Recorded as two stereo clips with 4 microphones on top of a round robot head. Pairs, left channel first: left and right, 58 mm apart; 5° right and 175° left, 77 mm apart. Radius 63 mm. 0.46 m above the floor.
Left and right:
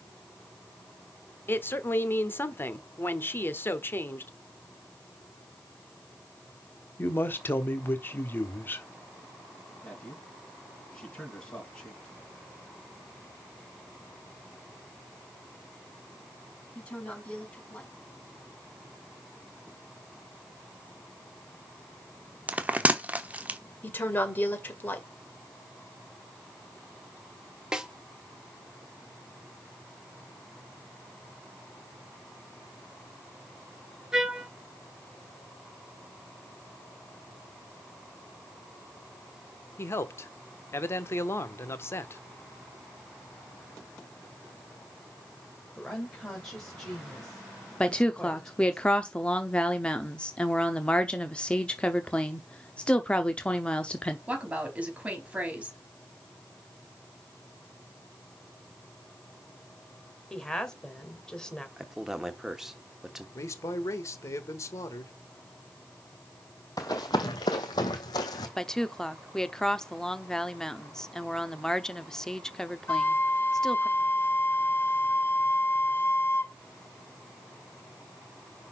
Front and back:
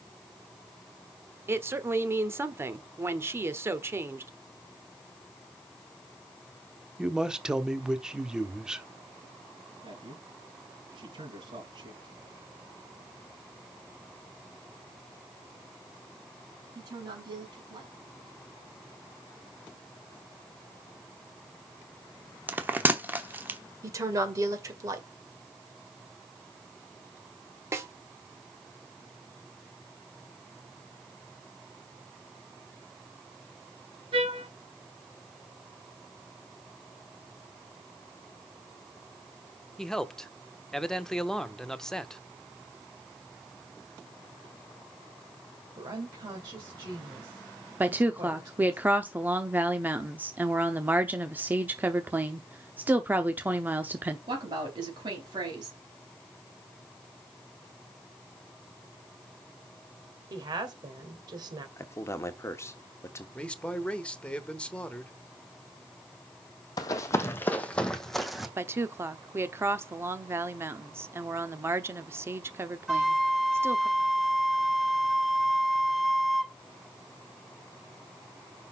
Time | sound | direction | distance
1.5 | a woman speaking | 130° left | 1.3 m
7.0 | a man speaking | 105° left | 1.1 m
9.8 | a man speaking | 165° left | 4 m
16.8 | a woman speaking | 155° left | 4 m
22.5 | a bell | 135° right | 1.0 m
23.8 | a woman speaking | 140° left | 2 m
27.7 | a snare drum | 160° right | 1.2 m
34.1 | a trumpet | 170° right | 1.9 m
39.8 | a man speaking | 80° left | 1.0 m
45.8 | a woman speaking | 170° left | 2 m
47.8 | a woman speaking | 140° left | 0.8 m
54.3 | a woman speaking | 155° right | 4 m
60.3 | a woman speaking | 165° left | 2 m
61.8 | a man speaking | 10° right | 1.1 m
63.4 | a man speaking | 70° left | 1.2 m
66.8 | running footsteps | 30° left | 0.9 m
68.6 | a woman speaking | 165° left | 0.9 m
72.9 | a flute | 90° left | 0.9 m